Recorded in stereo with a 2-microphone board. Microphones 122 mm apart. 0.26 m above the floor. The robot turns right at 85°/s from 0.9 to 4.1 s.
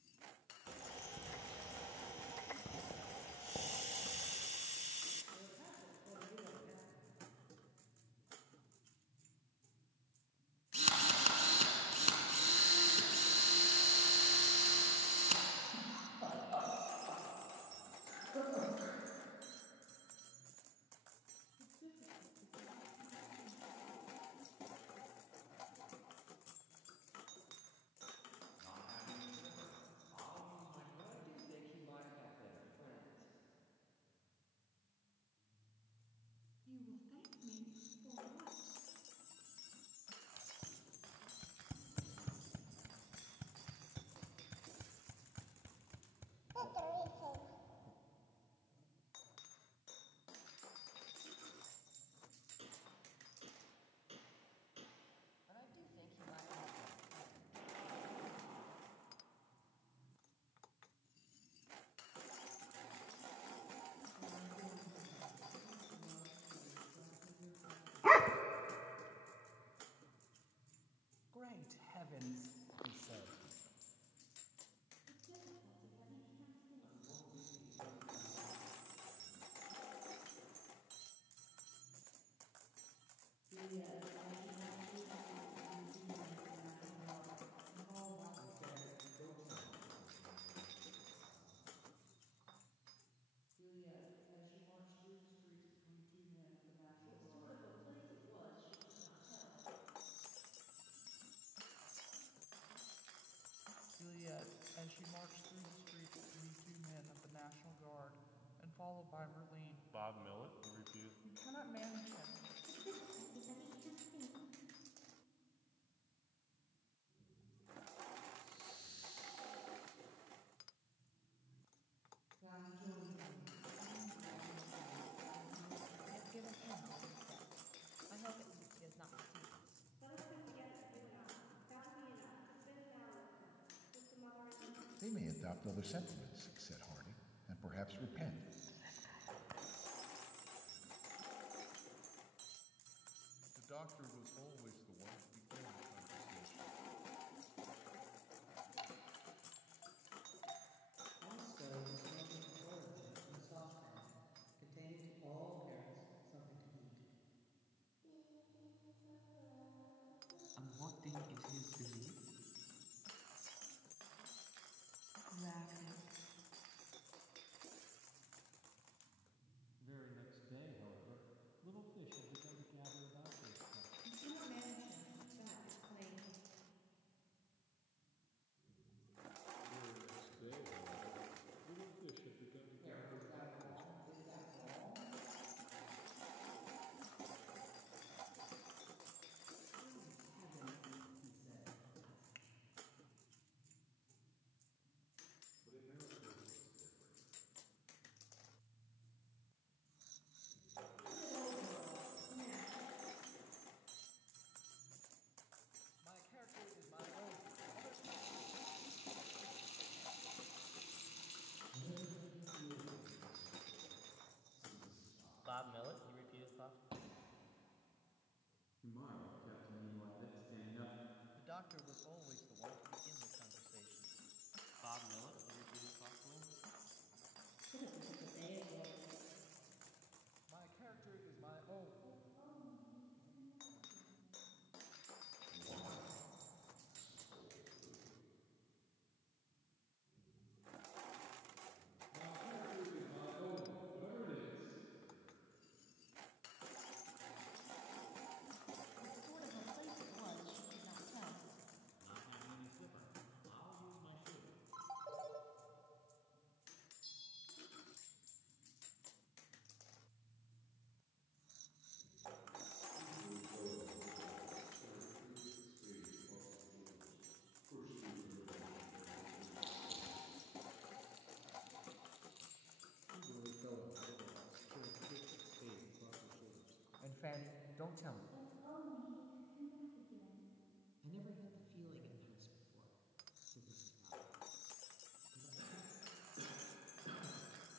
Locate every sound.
0.7 s writing: 80° right, 3.5 m; by 4.3 s 5° left (ahead or behind), 3.5 m
3.4 s a hiss: 50° left, 0.6 m; by 5.2 s 110° left, 0.6 m
5.3 s a man speaking: 15° right (ahead or behind), 5 m
10.7 s a drill: 65° right (ahead or behind), 2.5 m
15.7 s laughter: 40° right (ahead or behind), 8 m
21.6 s a woman speaking: 45° left (ahead or behind), 3 m
28.6 s a man speaking: centre (ahead or behind), 10 m
31.0 s a woman speaking: 60° left (ahead or behind), 6 m
36.7 s a woman speaking: 5° right (ahead or behind), 4 m
40.4 s tape being pulled: 20° right (ahead or behind), 1.0 m
46.5 s a child speaking: 30° right (ahead or behind), 1.1 m
52.6 s a gunshot: 55° right (ahead or behind), 1.9 m
55.5 s a woman speaking: 40° left (ahead or behind), 1.9 m
57.5 s an explosion: 70° right (ahead or behind), 5.5 m
64.2 s a woman speaking: 65° right (ahead or behind), 4.5 m
68.0 s a dog barking: centre (ahead or behind), 0.7 m
71.3 s a man speaking: 25° right (ahead or behind), 1.1 m
72.7 s footsteps: 35° left (ahead or behind), 1.5 m
75.1 s a woman speaking: 35° right (ahead or behind), 6.5 m
76.8 s a man speaking: 40° left (ahead or behind), 8.5 m
83.5 s a woman speaking: 15° right (ahead or behind), 6.5 m
88.4 s a man speaking: 70° left (ahead or behind), 5 m
93.6 s a woman speaking: 30° left (ahead or behind), 7 m
97.0 s a woman speaking: 50° left (ahead or behind), 8.5 m
104.0 s a woman speaking: 15° left (ahead or behind), 1.0 m
109.9 s a man speaking: 20° right (ahead or behind), 1.1 m
111.2 s a woman speaking: 15° left (ahead or behind), 1.6 m
112.7 s a woman speaking: 10° left (ahead or behind), 7 m
118.4 s a hiss: 35° left (ahead or behind), 5 m
122.4 s a woman speaking: 70° right (ahead or behind), 9 m
126.1 s a woman speaking: 10° right (ahead or behind), 1.0 m
130.0 s a woman speaking: 65° left (ahead or behind), 5.5 m
135.0 s a man speaking: centre (ahead or behind), 1.0 m
138.7 s whispering: 25° right (ahead or behind), 1.7 m
143.6 s a man speaking: 5° left (ahead or behind), 1.0 m
148.8 s a chime: 50° left (ahead or behind), 1.0 m
151.2 s a man speaking: 30° right (ahead or behind), 5.5 m
158.0 s singing: 70° left (ahead or behind), 7.5 m
160.6 s a man speaking: centre (ahead or behind), 2 m
165.3 s a woman speaking: 20° left (ahead or behind), 2.0 m
169.8 s a man speaking: 50° right (ahead or behind), 1.4 m
174.1 s a woman speaking: 75° left (ahead or behind), 4 m
179.6 s a man speaking: 50° left (ahead or behind), 3 m
182.8 s a woman speaking: 45° right (ahead or behind), 8.5 m
189.8 s a man speaking: 20° right (ahead or behind), 3.5 m
192.3 s a finger snap: 20° left (ahead or behind), 0.8 m
195.6 s a man speaking: 5° left (ahead or behind), 6.5 m
201.0 s a woman speaking: 5° left (ahead or behind), 6 m
206.0 s a man speaking: 15° left (ahead or behind), 1.4 m
208.0 s a running tap: 65° left (ahead or behind), 1.8 m
211.7 s a man speaking: 30° left (ahead or behind), 8.5 m
215.5 s a man speaking: 15° right (ahead or behind), 1.2 m
216.9 s a thud: 45° right (ahead or behind), 2.5 m
218.8 s a man speaking: 30° left (ahead or behind), 3 m
221.4 s a man speaking: 5° right (ahead or behind), 1.0 m
224.8 s a man speaking: 10° right (ahead or behind), 1.4 m
227.7 s a woman speaking: 75° left (ahead or behind), 4 m
230.5 s a man speaking: 25° right (ahead or behind), 1.1 m
232.0 s a woman speaking: 55° right (ahead or behind), 6 m
235.5 s a man speaking: 55° right (ahead or behind), 10 m
242.1 s a man speaking: 60° right (ahead or behind), 5 m
249.0 s a woman speaking: 45° left (ahead or behind), 2.0 m
252.0 s a man speaking: 60° left (ahead or behind), 3 m
254.7 s a ringtone: 35° right (ahead or behind), 1.1 m
257.0 s a bell: 45° left (ahead or behind), 3 m
263.0 s a man speaking: 70° right (ahead or behind), 10 m
269.6 s crushing: 55° right (ahead or behind), 3 m
273.1 s a man speaking: 70° right (ahead or behind), 2.5 m
277.0 s a man speaking: 20° left (ahead or behind), 1.2 m
278.3 s a woman speaking: 70° right (ahead or behind), 9 m
281.0 s a man speaking: 55° right (ahead or behind), 2.5 m
285.6 s a cough: 55° right (ahead or behind), 4 m